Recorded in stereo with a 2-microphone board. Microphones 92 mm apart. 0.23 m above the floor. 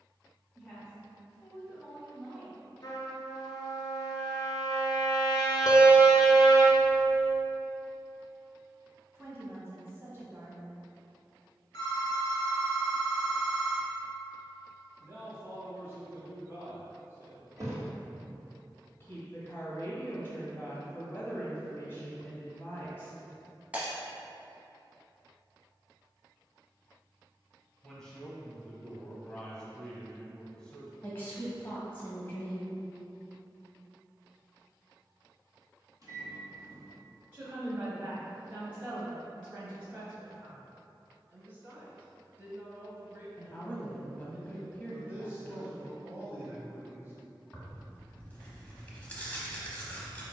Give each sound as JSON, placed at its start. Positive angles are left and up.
{"t": 0.6, "sound": "a woman speaking", "side_deg": 10, "distance_m": 1.9}
{"t": 2.8, "sound": "a trumpet", "side_deg": 50, "distance_m": 1.0}
{"t": 5.7, "sound": "a guitar", "side_deg": 55, "distance_m": 0.6}
{"t": 9.1, "sound": "a woman speaking", "side_deg": -30, "distance_m": 1.3}
{"t": 11.7, "sound": "a phone ringing", "side_deg": 35, "distance_m": 1.6}
{"t": 15.0, "sound": "a man speaking", "side_deg": -30, "distance_m": 1.3}
{"t": 17.6, "sound": "a thud", "side_deg": -35, "distance_m": 1.7}
{"t": 19.0, "sound": "a woman speaking", "side_deg": 25, "distance_m": 1.6}
{"t": 23.7, "sound": "breaking glass", "side_deg": -20, "distance_m": 1.1}
{"t": 27.8, "sound": "a man speaking", "side_deg": 10, "distance_m": 1.1}
{"t": 31.0, "sound": "a woman speaking", "side_deg": 25, "distance_m": 1.6}
{"t": 36.0, "sound": "a microwave", "side_deg": -40, "distance_m": 1.8}
{"t": 37.3, "sound": "a woman speaking", "side_deg": -20, "distance_m": 1.1}
{"t": 41.3, "sound": "a woman speaking", "side_deg": -25, "distance_m": 1.0}
{"t": 43.4, "sound": "a woman speaking", "side_deg": 15, "distance_m": 1.1}
{"t": 44.9, "sound": "a man speaking", "side_deg": -25, "distance_m": 1.2}
{"t": 47.5, "sound": "tearing paper", "side_deg": 20, "distance_m": 1.0}